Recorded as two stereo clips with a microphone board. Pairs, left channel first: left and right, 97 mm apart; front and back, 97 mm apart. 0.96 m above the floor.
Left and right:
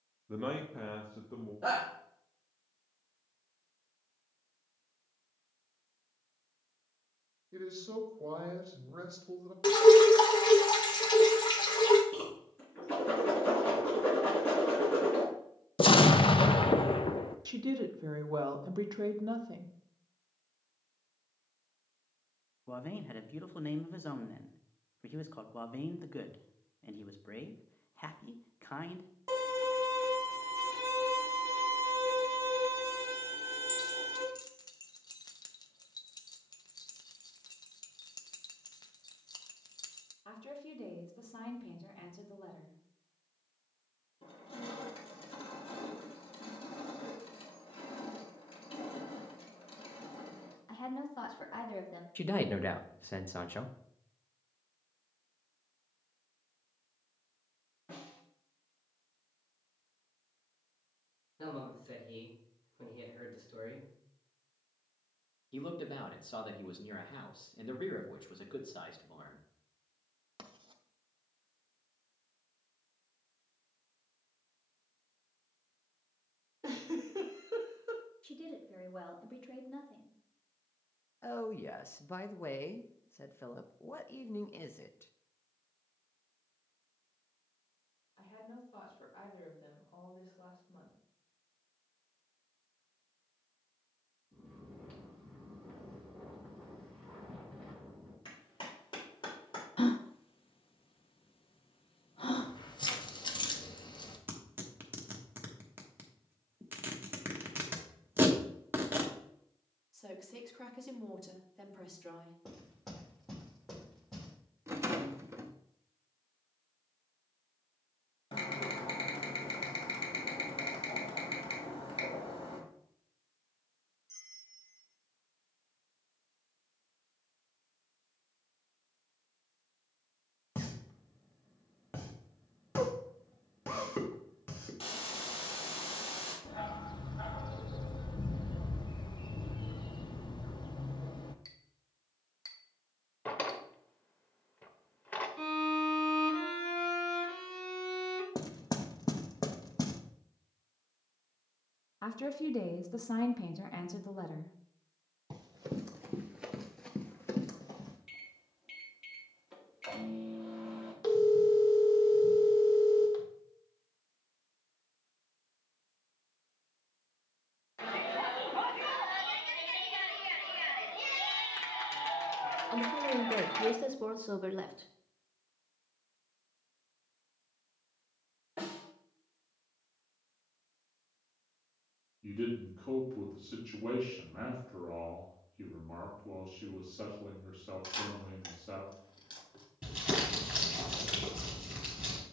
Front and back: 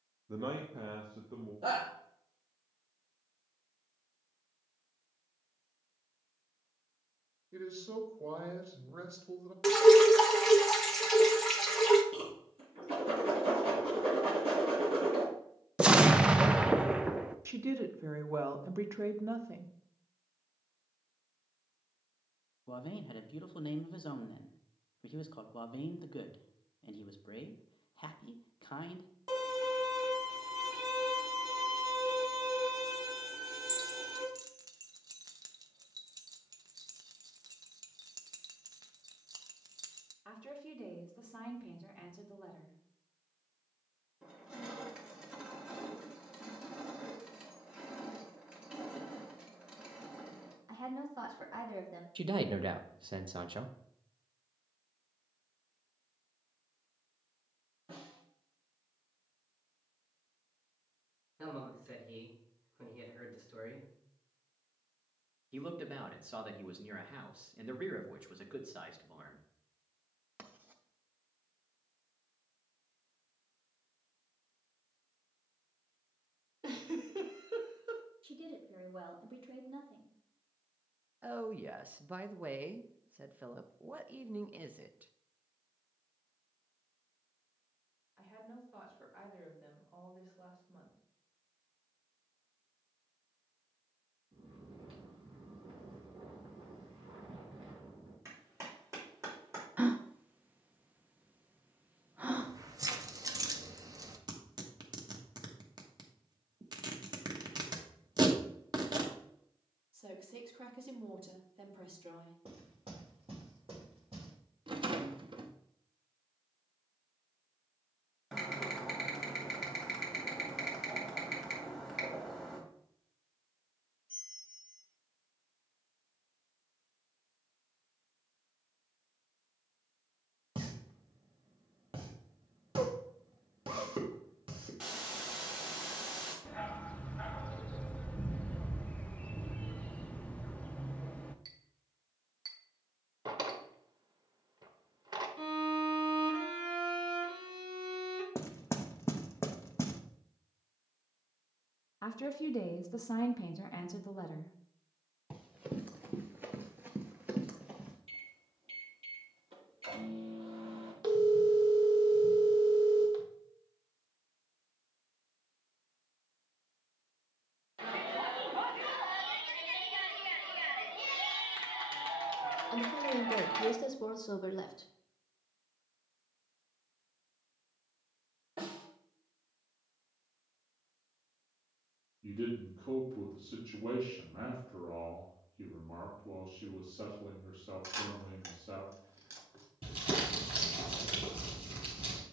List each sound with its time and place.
0.3 s a man speaking: 150° right, 0.8 m; by 1.5 s 140° left, 1.2 m
1.6 s a shout: 165° right, 1.6 m
7.5 s a man speaking: 130° right, 1.4 m
9.6 s dripping: 85° left, 1.1 m
12.1 s a whoosh: 160° left, 5 m
15.8 s an explosion: 100° left, 0.5 m
17.4 s a woman speaking: 125° right, 0.7 m
22.7 s a man speaking: 25° left, 0.7 m
29.3 s a violin: 145° right, 1.5 m
33.7 s keys jangling: 130° left, 0.6 m
40.2 s a woman speaking: 100° left, 2.0 m
44.2 s crushing: 100° left, 1.7 m
50.7 s a woman speaking: 135° left, 1.7 m
52.1 s a man speaking: 155° left, 0.7 m
57.9 s a snare drum: 160° left, 3 m
61.4 s a man speaking: 110° left, 4.5 m
65.5 s a man speaking: 105° left, 1.3 m
70.4 s writing: 115° right, 0.7 m
76.6 s a giggle: 140° right, 1.2 m
78.2 s a woman speaking: 170° left, 2 m
81.2 s a woman speaking: 125° left, 0.6 m
88.2 s a woman speaking: 115° left, 3.5 m
94.3 s snoring: 165° left, 4 m
98.2 s a clap: 120° left, 3 m
99.8 s a gasp: 105° left, 0.7 m
102.3 s keys jangling: 125° left, 0.8 m
104.3 s tearing paper: 150° right, 1.1 m
109.9 s a woman speaking: straight behind, 2 m
112.5 s knocking: 175° left, 2.5 m
114.7 s a rattle: 150° right, 0.8 m
118.3 s typing on a keyboard: 95° left, 2 m
124.1 s a bell: 150° left, 3.5 m
130.6 s a pop: 155° left, 1.6 m
134.8 s a hiss: 100° left, 2.5 m
136.4 s a dog barking: 70° left, 0.5 m
141.4 s a clink: 140° left, 1.0 m
143.2 s a drawer: 155° left, 0.9 m
145.4 s a violin: 175° left, 1.6 m
148.3 s knocking: 55° left, 0.7 m
152.0 s a woman speaking: 45° left, 0.8 m
155.3 s running footsteps: 110° right, 1.4 m; by 158.0 s 110° left, 1.3 m
158.1 s a microwave: 175° right, 1.9 m
161.0 s a phone ringing: 140° left, 1.4 m
167.8 s a shout: 150° left, 2.5 m
172.7 s a woman speaking: 20° right, 0.8 m
178.6 s a snare drum: 160° right, 3 m
182.2 s a man speaking: straight behind, 2.5 m
187.8 s a camera shutter: 120° left, 1.7 m
189.8 s crumpling: 170° right, 4 m